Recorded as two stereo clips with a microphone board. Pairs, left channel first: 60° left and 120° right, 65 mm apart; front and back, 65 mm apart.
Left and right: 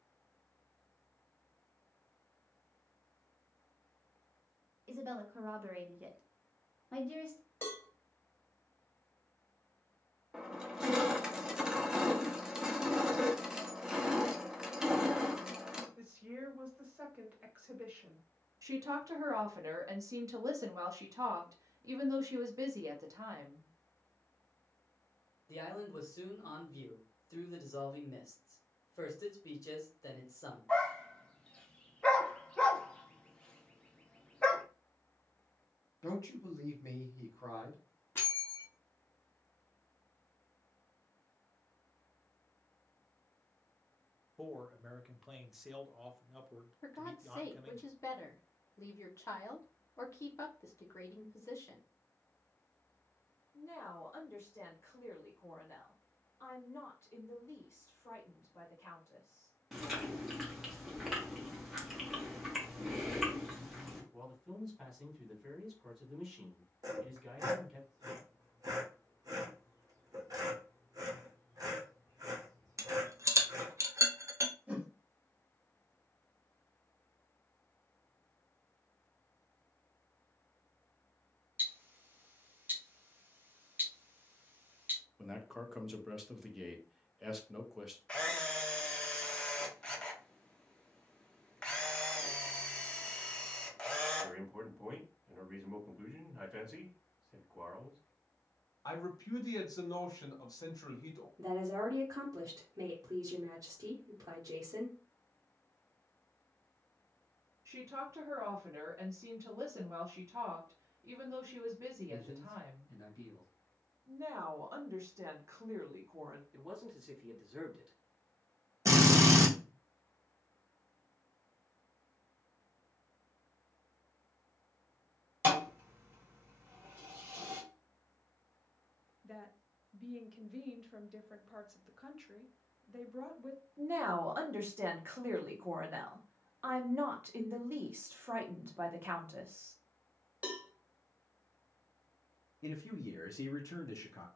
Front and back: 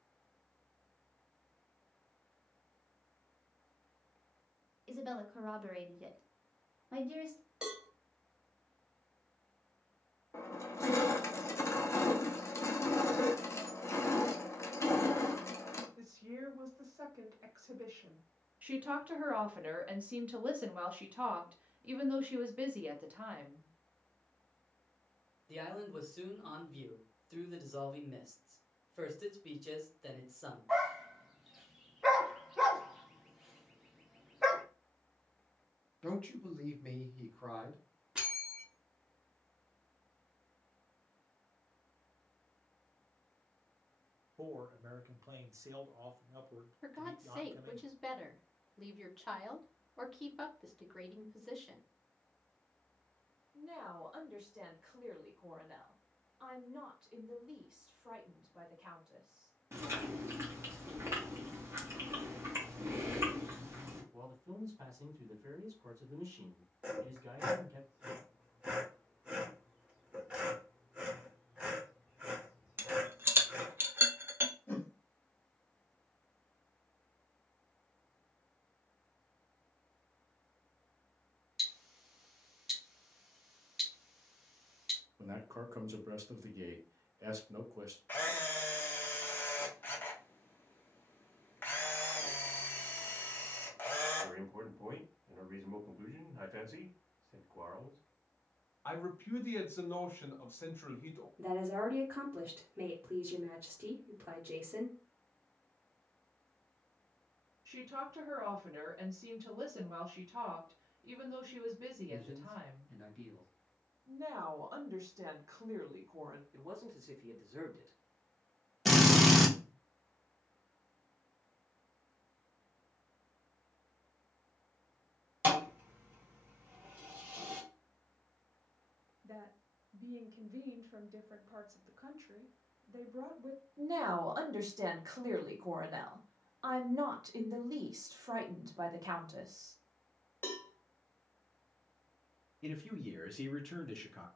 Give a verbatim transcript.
Isabella corroborated it. My dearest... This year was the second exhibition. She talked to her oftener and seemed to listen while she talked, even though she was busy at the time. The island was soon on view through the dissolving mists. First its beaches, then its sun. Don't you believe me? He cried. Four American planes sailed off and upward. For God's sake, which is better? Leave your child or keep up this degrading position? Now, understand clearly, Coronel. I'm not in the least frightened by the Countess. While the film is passing through the various parts of the machine, it is guided and kept... When that car comes abreast of the gate, ask no question. Very important point and a reasonable conclusion, I fancy. Saint Quarles. I repudiate the notion of central heat. That is already accomplished, may it please your majesty, replied Jason. She talked to her oftener and seemed to listen while she talked, even though she was busy at the time. And ideal. Now, understand clearly, Corin. It wasn't as if he had deserved it. That, being convened from different parts of the country, they brought with... Now, understand clearly, Coronel. I'm not in the least frightened by the Countess. In a few years, he returned to Chicago.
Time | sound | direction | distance
4.9 | a woman speaking | 90° right | 0.9 m
7.6 | a cowbell | 105° left | 0.8 m
10.3 | crushing | 40° right | 0.5 m
16.0 | a woman speaking | 175° left | 1.1 m
18.6 | a woman speaking | 115° right | 0.7 m
25.5 | a man speaking | 90° left | 1.1 m
30.7 | a dog barking | 100° left | 0.6 m
36.0 | a man speaking | 75° left | 1.1 m
38.1 | a bell | 105° left | 0.9 m
44.4 | a man speaking | 155° left | 0.6 m
46.8 | a woman speaking | 90° left | 0.7 m
53.5 | a woman speaking | 100° left | 1.1 m
59.7 | chewing | 155° left | 1.0 m
64.1 | a man speaking | 150° left | 1.4 m
66.8 | sawing | 110° right | 1.0 m
72.8 | a rattle | 140° right | 0.5 m
74.7 | a whoosh | 55° right | 0.9 m
81.6 | ticking | 95° right | 0.6 m
85.2 | a man speaking | 155° left | 0.7 m
88.1 | a camera shutter | straight ahead | 0.6 m
94.2 | a man speaking | 160° left | 1.4 m
98.8 | a man speaking | 55° left | 0.7 m
101.4 | a woman speaking | 120° right | 0.9 m
107.7 | a woman speaking | 160° right | 0.7 m
112.1 | a man speaking | 85° left | 1.4 m
114.1 | a woman speaking | 155° right | 0.7 m
116.5 | a man speaking | 160° left | 1.4 m
118.8 | a drill | 90° right | 0.8 m
125.4 | a thud | 150° right | 1.1 m
129.2 | a woman speaking | 155° left | 0.7 m
133.8 | a woman speaking | 175° right | 0.7 m
140.4 | a cowbell | 55° right | 0.6 m
142.6 | a man speaking | 85° left | 0.5 m